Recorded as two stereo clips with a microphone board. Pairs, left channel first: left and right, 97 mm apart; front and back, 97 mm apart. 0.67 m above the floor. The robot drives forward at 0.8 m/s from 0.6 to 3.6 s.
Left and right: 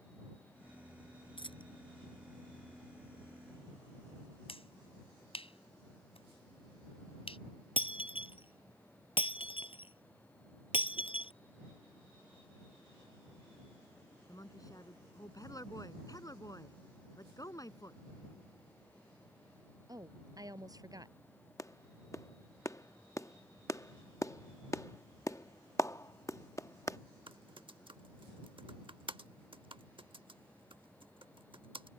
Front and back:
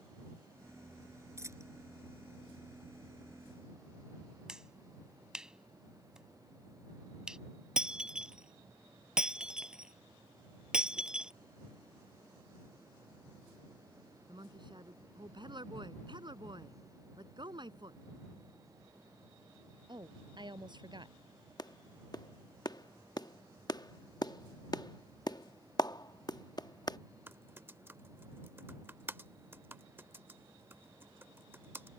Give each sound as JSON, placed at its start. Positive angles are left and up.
{"t": 1.4, "sound": "a dropped coin", "azimuth_deg": 120}
{"t": 4.5, "sound": "a finger snap", "azimuth_deg": 95}
{"t": 7.8, "sound": "breaking glass", "azimuth_deg": 100}
{"t": 14.3, "sound": "a woman speaking", "azimuth_deg": 140}
{"t": 19.9, "sound": "a woman speaking", "azimuth_deg": -140}
{"t": 21.6, "sound": "a clap", "azimuth_deg": 35}
{"t": 27.3, "sound": "typing on a keyboard", "azimuth_deg": -115}